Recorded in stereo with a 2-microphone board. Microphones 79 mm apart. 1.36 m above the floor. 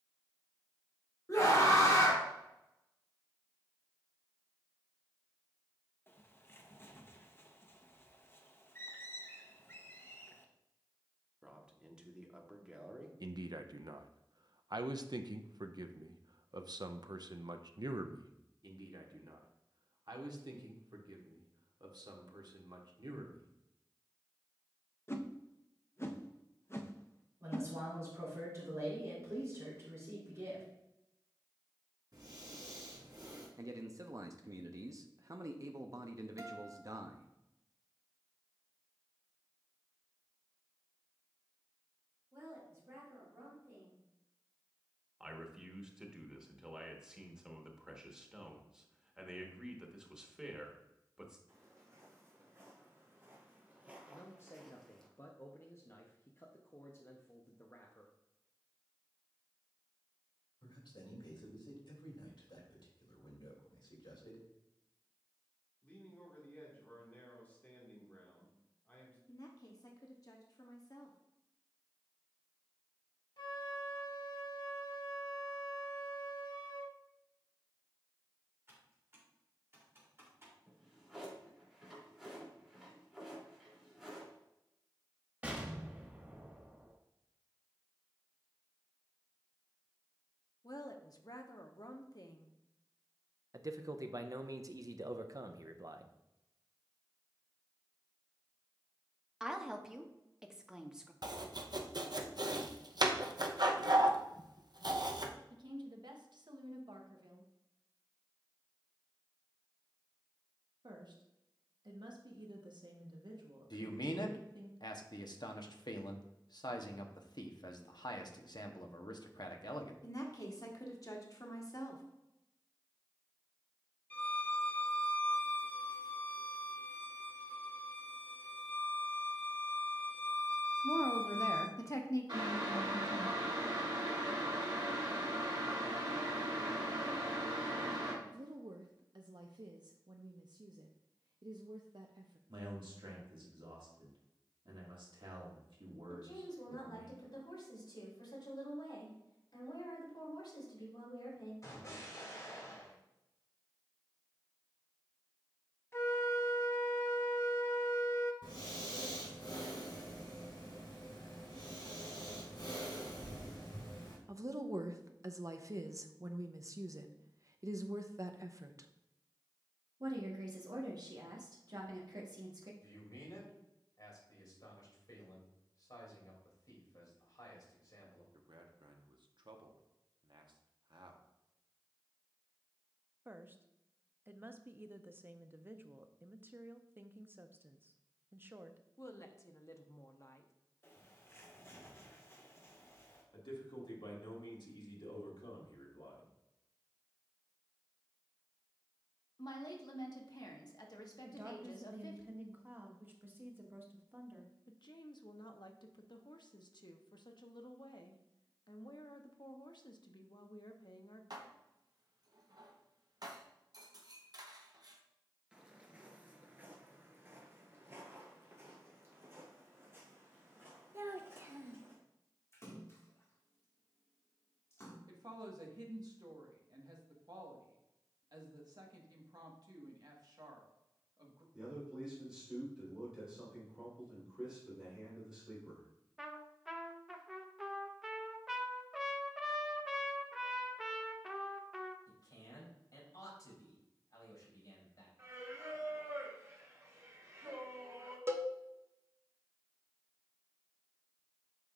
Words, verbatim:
Into the upper gallery? Indeed, I do not. I was thinking, forgive me, of some person much nearer me. Indeed, I do not. I was thinking, forgive me, of some person much nearer me. When the swan was proffered to the lady, it pleased her to receive the gift. And yet in civilized communities, how many able-bodied individuals die? I refused to do this until I had seen some of the precious stones, and they agreed that this was fair, but... Monk said nothing, but opening his knife, he cut the cords and unfolded the wrapper. Perhaps then he pays a visit every night to that particular window, I suggested. Leaning over the edge of our narrow standing ground, I am... In that case, I could have judged for myself. Well, it was rather a rum thing. A difficulty by no means easy to overcome, he replied. I'll help you, exclaimed Scrooge. He came to the best saloon of Barkerville. First, it must be either the same individual... Do you mean it? Asked the astonished Phelan, sizing up the thief as the highest example of aristocratic elegance. In that case, I could have judged for myself. Moreover there, the technique... Little worth as life is when we misuse it. It is worth that effort. My own strength is exhausted, and I must tell in a few words. But James will not like to put the horses to for such a little way. And where are the poor horses to be while we are paid? Of little worth as life is when we misuse it, it is worth that effort. What are your Grace's orders, she asked, dropping a curtsy and scrape. Do you mean it? Asked the astonished Phelan, sizing up the thief as the highest example of... The Gradgrind was troubled and asked how. First, it must be either the same individual, immaterial, thinking substance. In short, we'll let in a little more light. A difficulty by no means easy to overcome, he replied. My late lamented parents, at the respective ages of the impending cloud which precedes a burst of thunder. But James will not like to put the horses to for such a little way. And where are the poor horses to be while we are paying our... It follows a hidden story and has the quality as the second impromptu in F sharp. Of the other policeman stooped and looked at something crumpled and crisp in the hand of the sleeper. It can and ought to be, Alyosha began that.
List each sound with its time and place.
1.3 s a scream: 45° left (ahead or behind), 3 m
6.1 s a bird: 30° left (ahead or behind), 0.8 m
11.4 s a man speaking: 10° right (ahead or behind), 1.1 m
13.2 s a man speaking: 60° right (ahead or behind), 0.5 m
18.6 s a man speaking: 65° right (ahead or behind), 1.1 m
25.1 s a whoosh: 30° left (ahead or behind), 0.6 m
27.4 s a man speaking: 40° right (ahead or behind), 3.5 m
32.1 s breathing: 55° right (ahead or behind), 3.5 m
33.6 s a man speaking: 45° right (ahead or behind), 0.6 m
36.4 s a guitar: 40° right (ahead or behind), 1.0 m
42.3 s a woman speaking: 35° right (ahead or behind), 3 m
45.2 s a man speaking: 10° right (ahead or behind), 1.2 m
51.5 s footsteps: 40° right (ahead or behind), 3.5 m; by 55.1 s 10° left (ahead or behind), 1.4 m
54.1 s a man speaking: 35° left (ahead or behind), 0.7 m
60.6 s a man speaking: 85° left, 2.5 m
65.8 s a man speaking: 20° left (ahead or behind), 1.8 m
69.3 s a woman speaking: 50° left (ahead or behind), 0.8 m
73.4 s a flute: 70° left (ahead or behind), 1.0 m
78.7 s typing on a keyboard: 30° right (ahead or behind), 3 m
80.7 s a drawer: 5° right (ahead or behind), 3 m
85.4 s an explosion: 25° right (ahead or behind), 1.6 m
90.6 s a woman speaking: 55° left (ahead or behind), 0.7 m
93.5 s a man speaking: 45° right (ahead or behind), 0.6 m
99.4 s a woman speaking: 5° right (ahead or behind), 0.8 m
101.2 s chopping: 60° right (ahead or behind), 0.7 m
105.5 s a woman speaking: 70° right (ahead or behind), 1.1 m
110.8 s a woman speaking: 65° right (ahead or behind), 1.1 m
113.7 s a man speaking: 65° left (ahead or behind), 0.9 m
120.0 s a woman speaking: 45° left (ahead or behind), 1.1 m
124.1 s a violin: 20° left (ahead or behind), 0.8 m
130.8 s a woman speaking: 40° left (ahead or behind), 0.9 m
132.3 s boiling: 70° right (ahead or behind), 3 m
138.2 s a woman speaking: 65° right (ahead or behind), 0.6 m
142.5 s a man speaking: 85° right, 1.9 m
146.1 s a woman speaking: 70° left (ahead or behind), 3.5 m
151.6 s an explosion: 45° left (ahead or behind), 2.5 m
155.9 s a flute: 30° left (ahead or behind), 0.7 m
158.4 s breathing: 90° left, 3.5 m
164.3 s a woman speaking: 45° right (ahead or behind), 0.7 m
170.0 s a woman speaking: 55° right (ahead or behind), 1.2 m
172.8 s a man speaking: 55° left (ahead or behind), 2.5 m
178.3 s a man speaking: 80° right, 1.0 m
183.2 s a woman speaking: 30° right (ahead or behind), 0.6 m
189.0 s a woman speaking: 40° left (ahead or behind), 0.8 m
190.8 s a bird: 35° left (ahead or behind), 1.4 m
193.3 s a man speaking: 85° left, 1.8 m
199.4 s a woman speaking: 60° left (ahead or behind), 1.4 m
201.2 s a woman speaking: 25° right (ahead or behind), 1.3 m
204.7 s a woman speaking: 70° left (ahead or behind), 0.8 m
211.3 s dishes clattering: 55° right (ahead or behind), 0.8 m
215.5 s footsteps: 15° right (ahead or behind), 1.4 m; by 221.9 s 30° right (ahead or behind), 3.5 m
220.9 s a child speaking: 30° right (ahead or behind), 0.7 m
222.5 s a splash: 35° left (ahead or behind), 1.8 m
225.1 s a woman speaking: 55° right (ahead or behind), 1.4 m
231.5 s a man speaking: 5° right (ahead or behind), 3.5 m
236.2 s a trumpet: 5° right (ahead or behind), 0.8 m
242.1 s a man speaking: 50° left (ahead or behind), 3.5 m
245.2 s singing: 35° right (ahead or behind), 1.5 m
248.3 s a cowbell: 30° right (ahead or behind), 0.6 m